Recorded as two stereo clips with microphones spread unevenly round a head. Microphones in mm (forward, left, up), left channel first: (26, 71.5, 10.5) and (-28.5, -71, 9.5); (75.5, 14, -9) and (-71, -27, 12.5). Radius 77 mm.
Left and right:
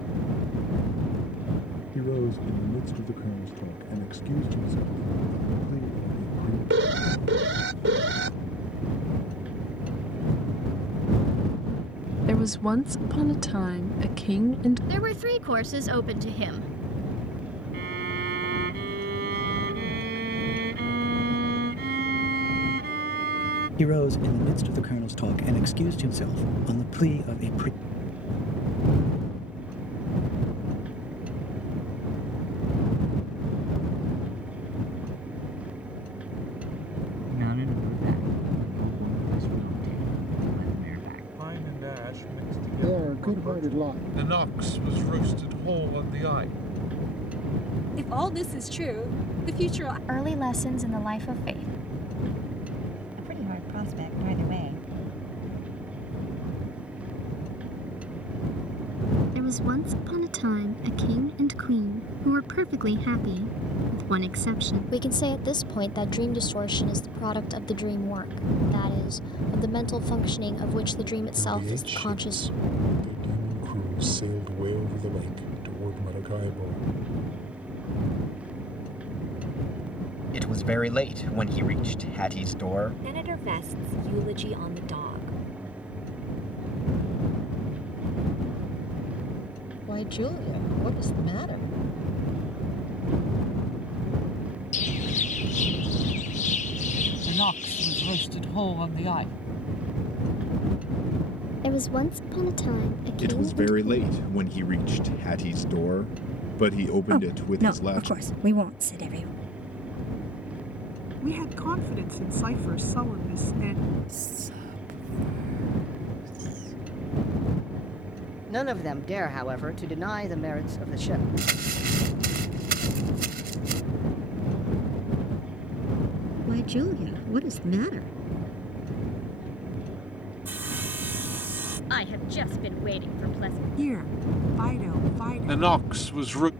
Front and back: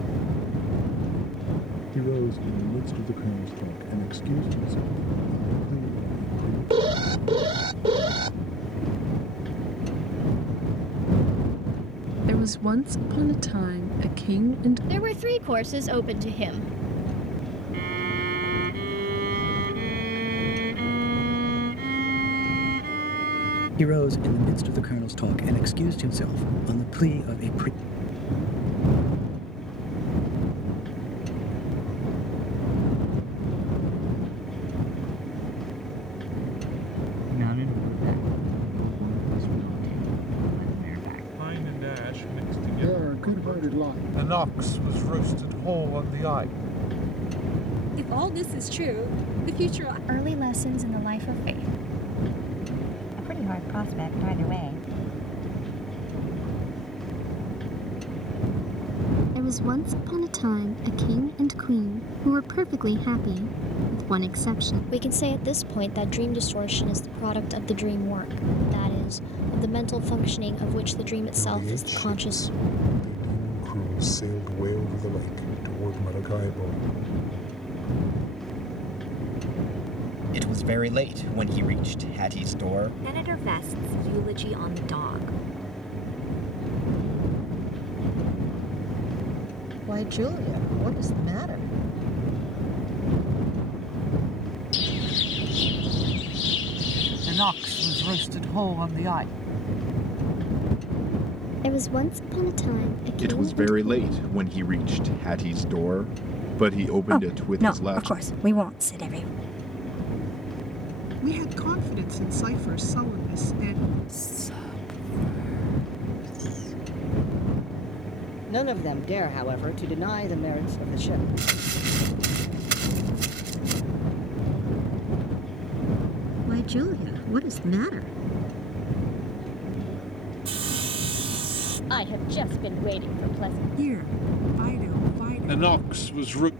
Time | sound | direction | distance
1.9 | a man speaking | 35° left | ?
6.7 | an alarm | 105° right | ?
12.3 | a woman speaking | 160° left | ?
14.9 | a woman speaking | 115° right | ?
17.7 | a violin | 140° right | ?
23.8 | a man speaking | 30° left | ?
37.3 | a man speaking | 140° right | ?
41.3 | a man speaking | straight behind | ?
42.8 | a man speaking | 170° right | ?
44.2 | a man speaking | 95° right | ?
48.0 | a woman speaking | 155° left | ?
50.1 | a woman speaking | 155° left | ?
53.1 | a woman speaking | 65° right | ?
59.4 | a woman speaking | 100° right | ?
64.9 | a woman speaking | 20° left | ?
71.4 | a man speaking | 55° right | ?
80.3 | a man speaking | 150° left | ?
83.0 | a woman speaking | 155° right | ?
89.9 | a woman speaking | 130° left | ?
94.7 | a bird | 25° left | ?
97.3 | a man speaking | 125° left | ?
101.6 | a woman speaking | 25° left | ?
103.2 | a man speaking | 110° left | ?
107.1 | a woman speaking | 75° right | ?
111.2 | a woman speaking | 170° left | ?
114.1 | whispering | 70° right | ?
118.5 | a man speaking | 20° right | ?
121.4 | crumpling | 145° right | ?
126.5 | a woman speaking | 155° right | ?
130.4 | sawing | 175° left | ?
131.9 | a woman speaking | 75° left | ?
133.8 | a woman speaking | 160° left | ?
135.5 | a man speaking | 20° right | ?